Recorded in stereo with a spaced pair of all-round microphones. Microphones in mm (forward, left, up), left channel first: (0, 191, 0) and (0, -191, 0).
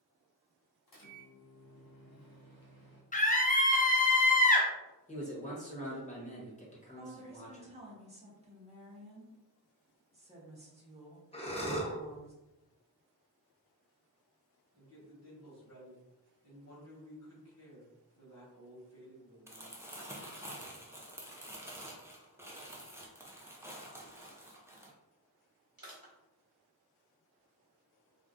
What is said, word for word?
He was at once surrounded by men who kept a constant watch. You're telling me something, Marion, said Missus Yule. And get the dimples ready, and wonder we could care for that old faded woman.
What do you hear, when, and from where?
0.9 s a microwave: 60° left (ahead or behind), 0.7 m
3.1 s a scream: 20° left (ahead or behind), 0.6 m
5.1 s a man speaking: 20° left (ahead or behind), 1.2 m
7.0 s a woman speaking: 15° right (ahead or behind), 1.0 m
11.3 s breathing: 15° left (ahead or behind), 0.6 m
14.7 s a man speaking: 40° left (ahead or behind), 1.4 m
19.5 s crumpling: 5° right (ahead or behind), 0.5 m
25.8 s crushing: 60° right (ahead or behind), 1.1 m